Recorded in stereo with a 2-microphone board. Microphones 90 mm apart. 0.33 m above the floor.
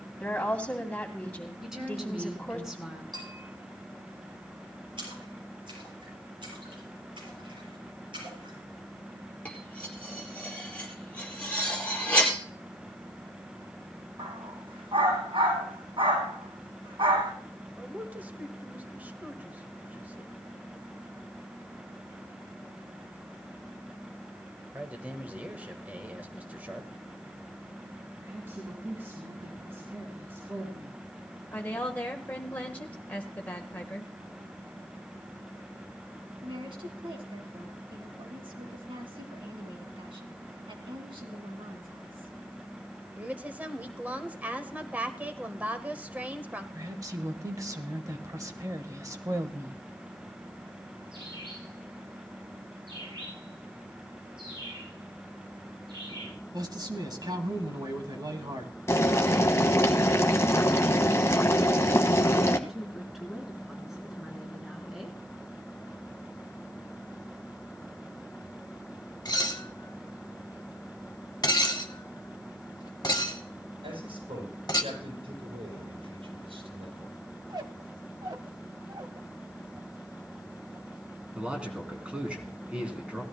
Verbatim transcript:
There are also in that region he turned to me of course and smiled. I want to speak to Mister Sturgis, she said. Tried to damage the airship, eh? Asked Mister Sharp. Perhaps you will think so. Are they all there, friend Blanchett? Asked the bagpiper. The marriage took place, therefore, in accordance with his now super animated fashion, at Angela Lamont's house. Rheumatism, weak lungs, asthma, backache, lumbago, strains, bronch... Perhaps you will think, sir, that prosperity has spoiled me. Thus dismissed, Calhoun went away with a light heart. Too good to wait upon, said Mother Madame, eh? As he spoke, Captain took away and introduced to Neville. The logical conclusion easily dropped.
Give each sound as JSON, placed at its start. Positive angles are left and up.
{"t": 0.2, "sound": "a woman speaking", "side_deg": 15, "distance_m": 2.0}
{"t": 1.6, "sound": "a woman speaking", "side_deg": -5, "distance_m": 4.0}
{"t": 3.1, "sound": "a bell", "side_deg": -55, "distance_m": 8.5}
{"t": 5.0, "sound": "a splash", "side_deg": -65, "distance_m": 7.5}
{"t": 9.4, "sound": "cutlery clinking", "side_deg": 15, "distance_m": 4.0}
{"t": 14.2, "sound": "a dog barking", "side_deg": -75, "distance_m": 6.0}
{"t": 17.8, "sound": "a man speaking", "side_deg": -20, "distance_m": 1.3}
{"t": 24.7, "sound": "a man speaking", "side_deg": -20, "distance_m": 1.2}
{"t": 28.2, "sound": "a woman speaking", "side_deg": -30, "distance_m": 2.5}
{"t": 31.5, "sound": "a woman speaking", "side_deg": 20, "distance_m": 1.2}
{"t": 36.4, "sound": "a woman speaking", "side_deg": -70, "distance_m": 2.5}
{"t": 43.2, "sound": "a woman speaking", "side_deg": -20, "distance_m": 1.1}
{"t": 46.8, "sound": "a woman speaking", "side_deg": -40, "distance_m": 1.2}
{"t": 51.1, "sound": "a bird", "side_deg": -65, "distance_m": 9.5}
{"t": 56.5, "sound": "a man speaking", "side_deg": -50, "distance_m": 2.0}
{"t": 58.9, "sound": "boiling", "side_deg": 30, "distance_m": 0.9}
{"t": 62.7, "sound": "a woman speaking", "side_deg": -5, "distance_m": 3.5}
{"t": 69.2, "sound": "dishes clattering", "side_deg": 50, "distance_m": 1.0}
{"t": 73.8, "sound": "a man speaking", "side_deg": -85, "distance_m": 10.0}
{"t": 75.2, "sound": "a man speaking", "side_deg": -80, "distance_m": 8.0}
{"t": 77.4, "sound": "a squeak", "side_deg": -55, "distance_m": 1.3}
{"t": 81.3, "sound": "a man speaking", "side_deg": -15, "distance_m": 3.5}